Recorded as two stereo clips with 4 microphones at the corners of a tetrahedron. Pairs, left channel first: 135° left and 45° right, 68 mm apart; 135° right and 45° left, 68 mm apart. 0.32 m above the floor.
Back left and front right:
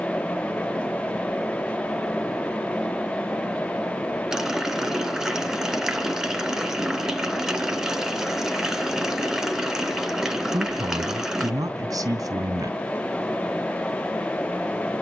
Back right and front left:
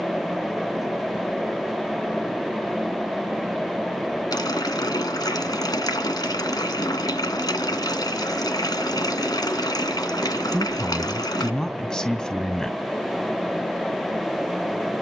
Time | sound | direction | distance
4.3 | a running tap | 130° right | 2.5 m
10.5 | a man speaking | 55° right | 3 m